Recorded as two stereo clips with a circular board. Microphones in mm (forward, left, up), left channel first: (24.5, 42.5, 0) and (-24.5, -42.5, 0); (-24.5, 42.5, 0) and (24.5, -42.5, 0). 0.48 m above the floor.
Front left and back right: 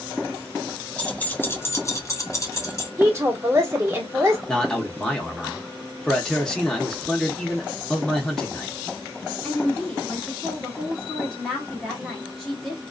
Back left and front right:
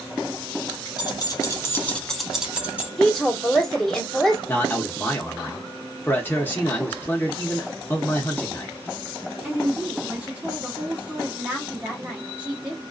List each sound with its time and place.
1.0 s keys jangling: 135° left, 0.7 m; by 2.9 s 5° left, 0.9 m
3.0 s a woman speaking: 155° right, 1.3 m
4.5 s a man speaking: 135° left, 0.7 m
9.4 s a woman speaking: 20° right, 1.1 m